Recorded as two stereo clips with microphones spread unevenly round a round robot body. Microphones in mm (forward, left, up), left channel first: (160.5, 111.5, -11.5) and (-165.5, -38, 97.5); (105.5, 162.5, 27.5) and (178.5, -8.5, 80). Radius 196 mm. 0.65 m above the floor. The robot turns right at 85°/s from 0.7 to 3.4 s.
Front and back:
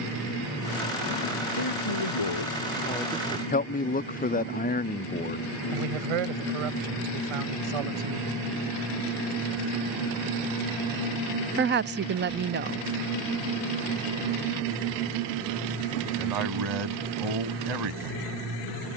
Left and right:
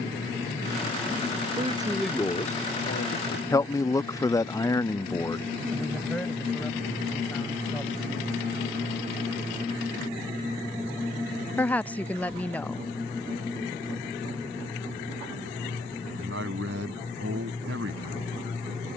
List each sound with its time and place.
1.6 s a man speaking: 20° right; by 3.4 s 140° left
3.5 s a man speaking: 60° left
5.7 s a man speaking: 160° right
11.6 s a woman speaking: 140° left
16.2 s a man speaking: 120° right